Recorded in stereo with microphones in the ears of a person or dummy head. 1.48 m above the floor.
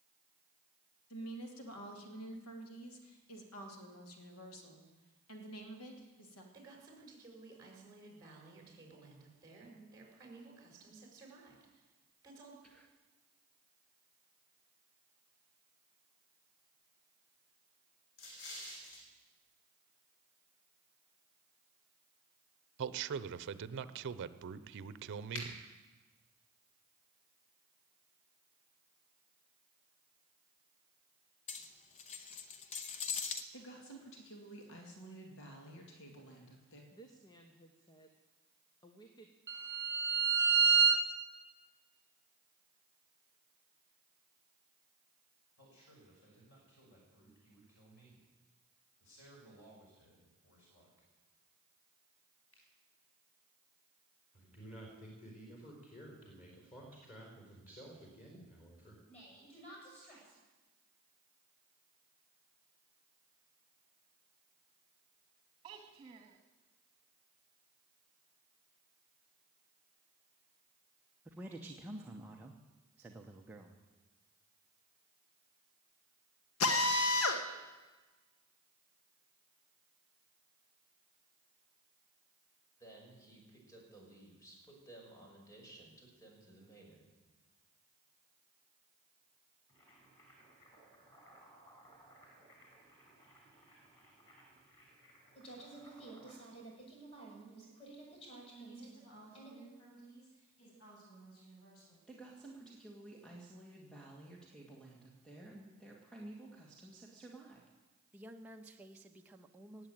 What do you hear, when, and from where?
1.1 s a woman speaking: 85° left, 3 m
6.5 s a woman speaking: 20° right (ahead or behind), 5.5 m
12.6 s whispering: 10° left (ahead or behind), 1.7 m
18.2 s an explosion: 70° left (ahead or behind), 3.5 m
22.8 s a man speaking: 65° right (ahead or behind), 0.9 m
25.4 s a finger snap: 70° left (ahead or behind), 3 m
31.5 s cutlery clinking: 35° left (ahead or behind), 0.8 m
33.5 s a woman speaking: 70° left (ahead or behind), 2.5 m
36.9 s a woman speaking: 25° left (ahead or behind), 1.1 m
39.5 s a violin: 15° right (ahead or behind), 1.1 m
45.6 s a man speaking: 65° left (ahead or behind), 7 m
52.5 s a finger snap: 35° left (ahead or behind), 5.5 m
54.3 s a man speaking: 45° left (ahead or behind), 4 m
59.1 s a woman speaking: 40° left (ahead or behind), 8 m
65.6 s a child speaking: 20° right (ahead or behind), 1.1 m
71.2 s a man speaking: 10° right (ahead or behind), 1.0 m
76.6 s a drill: 75° left (ahead or behind), 1.4 m
82.8 s a man speaking: 15° left (ahead or behind), 5.5 m
89.7 s boiling: 30° left (ahead or behind), 5 m
95.3 s a woman speaking: 35° left (ahead or behind), 7 m
98.5 s a woman speaking: 80° left, 9.5 m
102.1 s a woman speaking: 5° left (ahead or behind), 1.9 m
108.1 s a woman speaking: 10° right (ahead or behind), 1.2 m